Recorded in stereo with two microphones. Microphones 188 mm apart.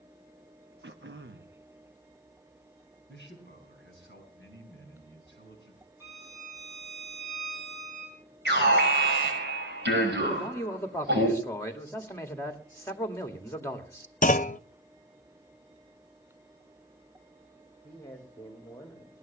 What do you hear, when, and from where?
0.8 s throat clearing: 75° right (ahead or behind), 1.2 m
3.1 s a man speaking: 75° right (ahead or behind), 6.5 m
6.0 s a violin: 15° right (ahead or behind), 6 m
8.4 s an alarm: 70° right (ahead or behind), 5 m
10.3 s a man speaking: 15° left (ahead or behind), 2 m
14.2 s a clunk: 45° left (ahead or behind), 0.5 m
17.8 s a man speaking: 15° left (ahead or behind), 3 m